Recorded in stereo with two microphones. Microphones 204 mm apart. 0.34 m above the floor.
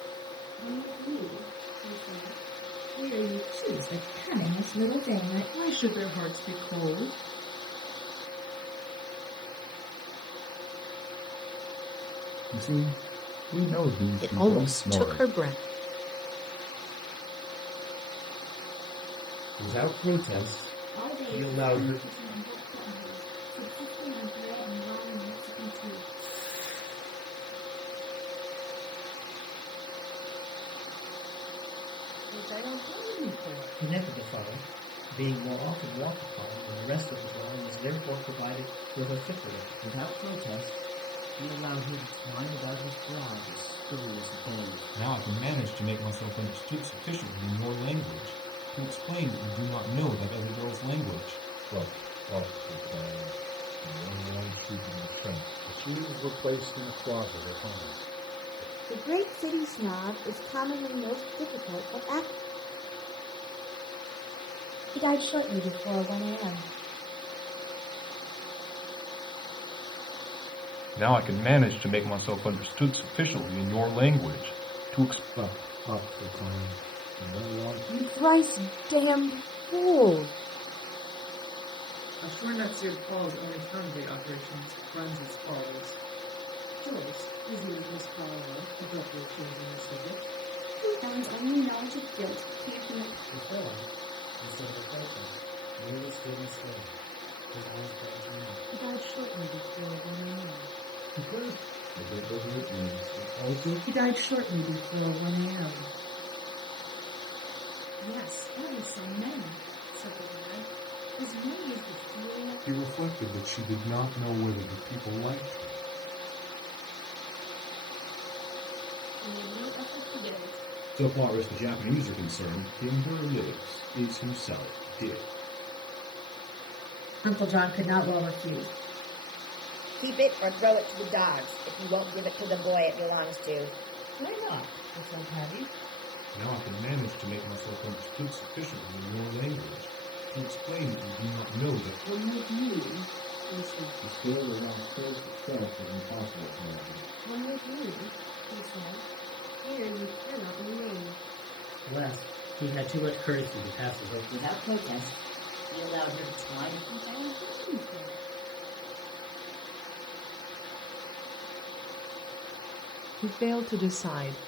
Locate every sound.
0.6 s a woman speaking: 60° left (ahead or behind), 6.5 m; by 3.4 s 80° left, 6 m
3.5 s a woman speaking: 55° left (ahead or behind), 6 m
5.5 s a woman speaking: 75° left (ahead or behind), 3.5 m
12.5 s a man speaking: 20° left (ahead or behind), 1.2 m
14.2 s a woman speaking: 5° left (ahead or behind), 0.9 m
19.6 s a man speaking: 70° left (ahead or behind), 5.5 m
20.9 s a woman speaking: 60° left (ahead or behind), 9 m
26.2 s a hiss: 65° left (ahead or behind), 4.5 m
32.3 s a woman speaking: 20° right (ahead or behind), 2 m
33.8 s a man speaking: 45° left (ahead or behind), 3.5 m
39.8 s a man speaking: 25° left (ahead or behind), 3 m
45.0 s a man speaking: 35° left (ahead or behind), 2.5 m
51.7 s a man speaking: 10° right (ahead or behind), 4.5 m
55.7 s a man speaking: 25° right (ahead or behind), 1.3 m
58.9 s a woman speaking: 15° left (ahead or behind), 1.1 m
65.0 s a woman speaking: 20° left (ahead or behind), 2.5 m
71.0 s a man speaking: 5° left (ahead or behind), 1.8 m
75.4 s a man speaking: 20° right (ahead or behind), 3.5 m
77.9 s a woman speaking: 20° left (ahead or behind), 0.9 m
82.2 s a woman speaking: 70° left (ahead or behind), 5.5 m
86.8 s a woman speaking: 75° left (ahead or behind), 5.5 m
91.0 s a woman speaking: 50° right (ahead or behind), 3.5 m
93.3 s a man speaking: 70° left (ahead or behind), 6.5 m
98.7 s a woman speaking: 30° right (ahead or behind), 3.5 m
101.2 s a man speaking: 50° left (ahead or behind), 3.5 m
103.9 s a woman speaking: 55° right (ahead or behind), 2 m
108.0 s a woman speaking: 65° left (ahead or behind), 3.5 m
112.7 s a man speaking: 55° left (ahead or behind), 2.5 m
119.2 s a woman speaking: 65° right (ahead or behind), 3.5 m
121.0 s a man speaking: 55° left (ahead or behind), 6 m
127.2 s a woman speaking: 60° left (ahead or behind), 2.0 m
130.0 s a woman speaking: 40° right (ahead or behind), 1.3 m
134.2 s a woman speaking: 40° left (ahead or behind), 1.8 m
136.3 s a man speaking: 55° left (ahead or behind), 3.5 m
142.0 s a woman speaking: 80° left, 9.5 m
144.0 s a man speaking: 55° left (ahead or behind), 8.5 m
147.2 s a woman speaking: 50° left (ahead or behind), 1.8 m
151.9 s a man speaking: 75° left (ahead or behind), 5.5 m
154.3 s a man speaking: 85° left, 7 m
156.9 s a woman speaking: 35° right (ahead or behind), 2.5 m
163.2 s a woman speaking: 5° left (ahead or behind), 0.9 m